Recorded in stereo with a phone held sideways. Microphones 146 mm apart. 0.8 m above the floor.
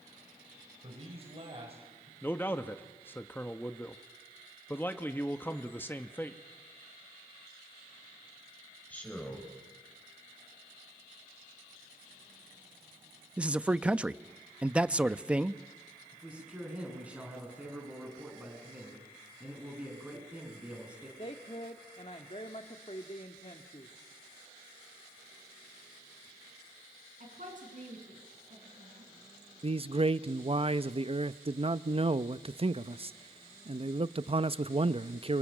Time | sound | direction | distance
0.8 | a man speaking | 40° right (ahead or behind) | 5 m
2.2 | a man speaking | 15° left (ahead or behind) | 0.9 m
8.9 | a man speaking | 10° left (ahead or behind) | 5 m
13.4 | a man speaking | 5° right (ahead or behind) | 0.6 m
16.1 | a man speaking | 10° right (ahead or behind) | 7 m
21.2 | a woman speaking | 40° left (ahead or behind) | 1.5 m
27.2 | a woman speaking | 60° right (ahead or behind) | 6.5 m
29.6 | a man speaking | 40° right (ahead or behind) | 0.6 m